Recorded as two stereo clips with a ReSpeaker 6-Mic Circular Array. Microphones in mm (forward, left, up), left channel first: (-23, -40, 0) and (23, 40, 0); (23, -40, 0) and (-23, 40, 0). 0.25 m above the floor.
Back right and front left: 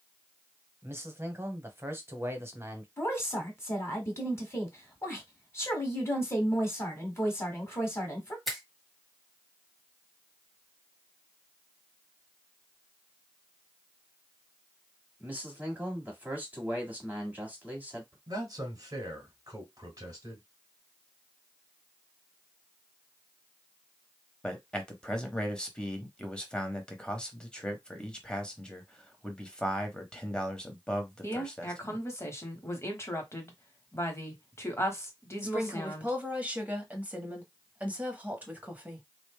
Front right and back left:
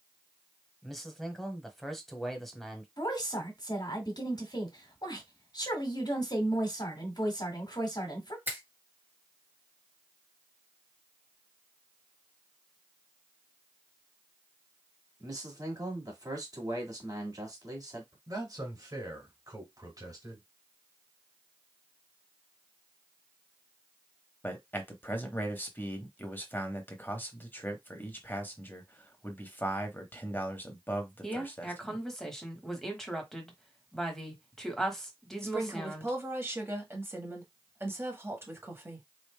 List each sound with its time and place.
0.8 s a man speaking: 25° left, 1.0 m
3.0 s a woman speaking: 70° right, 1.8 m
8.5 s a finger snap: 140° left, 1.3 m
15.2 s a man speaking: 120° left, 1.7 m
18.3 s a man speaking: 90° left, 1.9 m
24.4 s a man speaking: 60° right, 0.9 m
31.2 s a woman speaking: 145° right, 1.1 m
35.4 s a woman speaking: 105° left, 1.0 m